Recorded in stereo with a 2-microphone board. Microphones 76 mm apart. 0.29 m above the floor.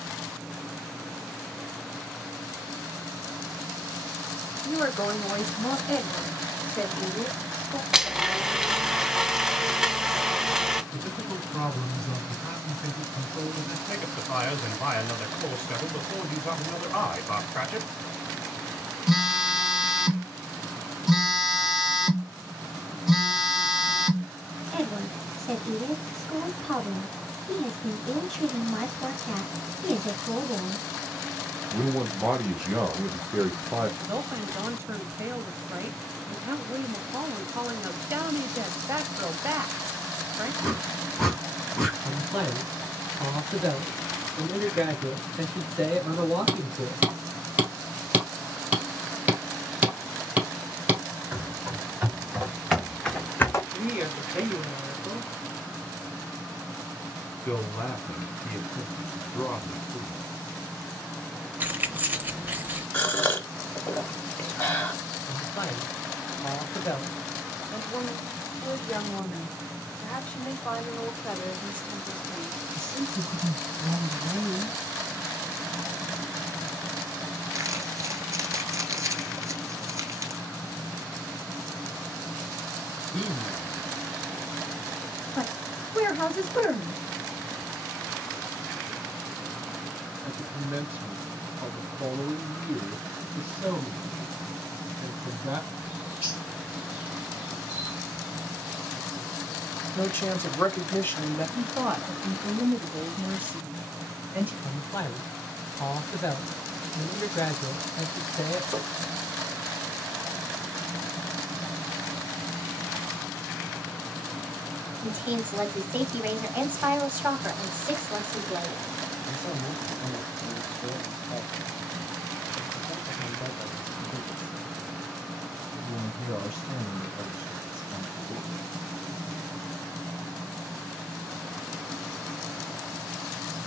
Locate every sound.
4.5 s a woman speaking: 30° left (ahead or behind), 1.6 m; by 5.8 s 40° left (ahead or behind), 1.4 m
5.9 s a woman speaking: 25° left (ahead or behind), 1.5 m
7.9 s a blender: 5° right (ahead or behind), 0.6 m
10.9 s a man speaking: 15° left (ahead or behind), 3 m
13.9 s a man speaking: 15° left (ahead or behind), 2.5 m
19.1 s a phone buzzing: 5° right (ahead or behind), 1.2 m
24.7 s a woman speaking: 5° left (ahead or behind), 2 m
31.7 s a man speaking: 10° right (ahead or behind), 1.0 m
34.0 s a woman speaking: 35° right (ahead or behind), 1.2 m
40.6 s a whoosh: 5° left (ahead or behind), 3 m
42.0 s a man speaking: 5° right (ahead or behind), 2 m
46.5 s hammering: 20° right (ahead or behind), 2 m
51.3 s running footsteps: 20° right (ahead or behind), 2.5 m; by 53.6 s 45° left (ahead or behind), 0.7 m
53.7 s a woman speaking: 10° right (ahead or behind), 2.5 m
57.5 s a man speaking: 25° left (ahead or behind), 2.5 m
61.6 s keys jangling: 25° right (ahead or behind), 0.8 m
62.9 s a gasp: 25° left (ahead or behind), 1.4 m
65.3 s a man speaking: 40° left (ahead or behind), 1.2 m
67.7 s a woman speaking: 20° left (ahead or behind), 1.3 m
72.7 s a woman speaking: 35° right (ahead or behind), 2.0 m
77.5 s crumpling: 45° right (ahead or behind), 1.0 m
83.0 s a man speaking: centre (ahead or behind), 2.5 m
85.4 s a woman speaking: 20° left (ahead or behind), 1.2 m
90.2 s a man speaking: 20° right (ahead or behind), 2.5 m
95.8 s a bird: 15° right (ahead or behind), 2.5 m
100.0 s a woman speaking: 30° left (ahead or behind), 1.1 m
101.5 s a woman speaking: 20° right (ahead or behind), 1.4 m
104.6 s a man speaking: 40° left (ahead or behind), 1.4 m
108.7 s tapping: 25° right (ahead or behind), 1.4 m
115.0 s a woman speaking: 25° right (ahead or behind), 1.7 m
119.2 s a man speaking: 25° left (ahead or behind), 1.6 m
125.7 s a man speaking: 10° right (ahead or behind), 1.8 m